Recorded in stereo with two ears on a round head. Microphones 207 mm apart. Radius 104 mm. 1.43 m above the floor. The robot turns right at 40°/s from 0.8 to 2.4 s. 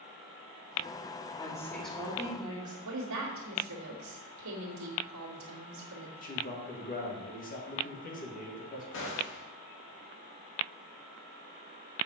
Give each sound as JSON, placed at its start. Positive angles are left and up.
{"t": 1.4, "sound": "a woman speaking", "azimuth_deg": 160, "distance_m": 2.5}
{"t": 2.9, "sound": "a woman speaking", "side_deg": -85, "distance_m": 2.0}
{"t": 6.2, "sound": "a man speaking", "side_deg": 40, "distance_m": 2.0}
{"t": 8.9, "sound": "a gunshot", "side_deg": 60, "distance_m": 1.8}